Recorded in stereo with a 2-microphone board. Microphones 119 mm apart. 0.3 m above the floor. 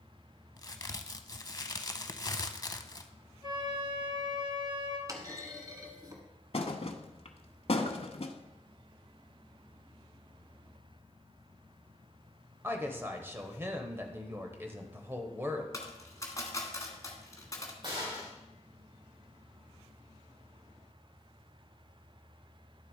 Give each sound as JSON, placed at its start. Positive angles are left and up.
{"t": 0.6, "sound": "a crack", "side_deg": 35, "distance_m": 0.6}
{"t": 3.4, "sound": "a flute", "side_deg": -40, "distance_m": 3.0}
{"t": 5.1, "sound": "a clunk", "side_deg": -30, "distance_m": 1.3}
{"t": 6.5, "sound": "a thud", "side_deg": 60, "distance_m": 0.9}
{"t": 12.6, "sound": "a woman speaking", "side_deg": -20, "distance_m": 1.0}
{"t": 15.7, "sound": "a dropped coin", "side_deg": 30, "distance_m": 1.5}
{"t": 17.8, "sound": "a gunshot", "side_deg": -45, "distance_m": 4.5}